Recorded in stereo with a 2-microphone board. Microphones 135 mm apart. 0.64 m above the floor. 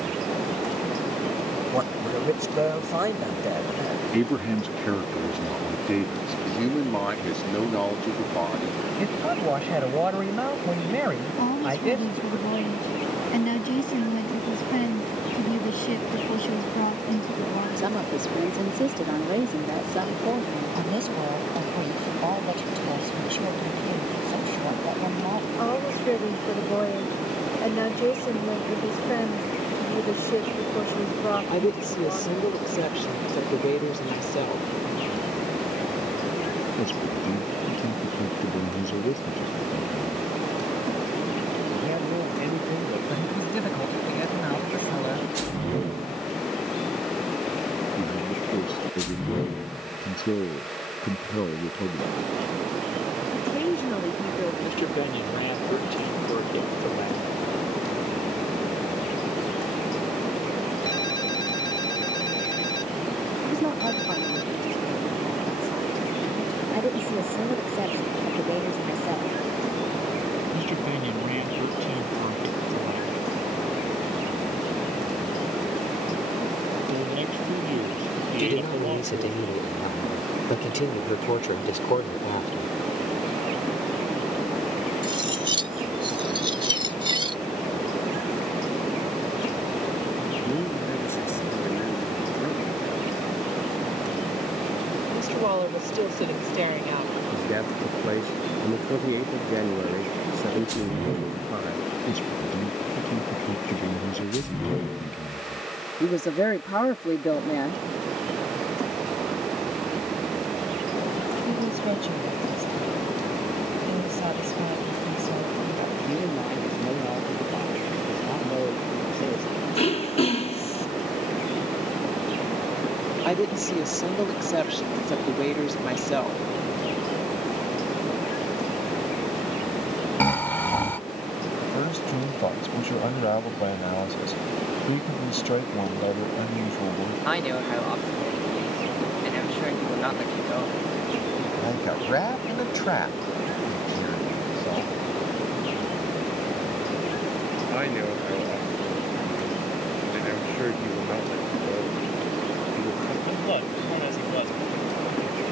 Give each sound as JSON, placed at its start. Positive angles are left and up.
{"t": 1.7, "sound": "a man speaking", "side_deg": -25}
{"t": 4.1, "sound": "a man speaking", "side_deg": -5}
{"t": 6.5, "sound": "a man speaking", "side_deg": 5}
{"t": 9.0, "sound": "a man speaking", "side_deg": -10}
{"t": 11.4, "sound": "a woman speaking", "side_deg": 80}
{"t": 17.8, "sound": "a woman speaking", "side_deg": -35}
{"t": 20.8, "sound": "a woman speaking", "side_deg": -45}
{"t": 25.6, "sound": "a woman speaking", "side_deg": 20}
{"t": 31.5, "sound": "a woman speaking", "side_deg": 65}
{"t": 36.8, "sound": "a man speaking", "side_deg": 70}
{"t": 41.7, "sound": "a man speaking", "side_deg": -70}
{"t": 43.1, "sound": "a man speaking", "side_deg": 15}
{"t": 48.0, "sound": "a man speaking", "side_deg": 35}
{"t": 53.3, "sound": "a woman speaking", "side_deg": 15}
{"t": 54.6, "sound": "a man speaking", "side_deg": 45}
{"t": 60.9, "sound": "a ringtone", "side_deg": 30}
{"t": 63.4, "sound": "a woman speaking", "side_deg": -25}
{"t": 66.7, "sound": "a woman speaking", "side_deg": -15}
{"t": 70.5, "sound": "a man speaking", "side_deg": -60}
{"t": 76.9, "sound": "a man speaking", "side_deg": -75}
{"t": 78.4, "sound": "a man speaking", "side_deg": 60}
{"t": 85.0, "sound": "cutlery clinking", "side_deg": -40}
{"t": 90.4, "sound": "a man speaking", "side_deg": 20}
{"t": 95.1, "sound": "a woman speaking", "side_deg": -65}
{"t": 97.3, "sound": "a man speaking", "side_deg": -25}
{"t": 102.1, "sound": "a man speaking", "side_deg": 75}
{"t": 106.0, "sound": "a woman speaking", "side_deg": 25}
{"t": 111.5, "sound": "a woman speaking", "side_deg": -50}
{"t": 116.0, "sound": "a man speaking", "side_deg": 10}
{"t": 119.8, "sound": "throat clearing", "side_deg": 50}
{"t": 123.2, "sound": "a woman speaking", "side_deg": 0}
{"t": 130.2, "sound": "snoring", "side_deg": 15}
{"t": 131.6, "sound": "a man speaking", "side_deg": 50}
{"t": 137.2, "sound": "a man speaking", "side_deg": 5}
{"t": 141.6, "sound": "a man speaking", "side_deg": 30}
{"t": 147.7, "sound": "a man speaking", "side_deg": -15}
{"t": 153.2, "sound": "a man speaking", "side_deg": 75}